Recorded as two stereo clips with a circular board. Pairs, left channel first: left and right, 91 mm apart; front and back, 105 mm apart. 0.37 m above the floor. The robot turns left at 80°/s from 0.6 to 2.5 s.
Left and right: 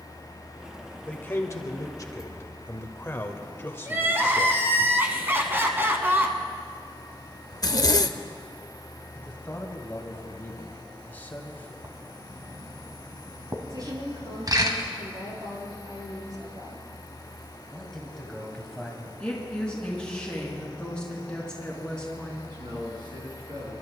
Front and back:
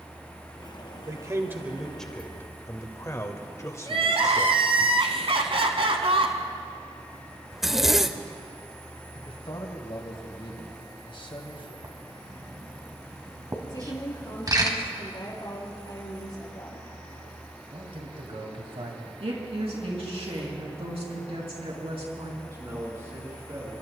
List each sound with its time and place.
1.1 s a man speaking: 155° left, 1.3 m; by 4.8 s 40° left, 1.3 m
3.9 s crying: 155° right, 1.2 m
7.5 s a zipper: 95° left, 0.6 m
9.2 s a man speaking: 25° left, 2 m
11.8 s writing: 130° right, 1.5 m
13.7 s a woman speaking: 45° right, 7 m
17.7 s a man speaking: 175° left, 2 m
19.2 s a woman speaking: 170° left, 3.5 m
22.5 s a man speaking: 125° right, 6 m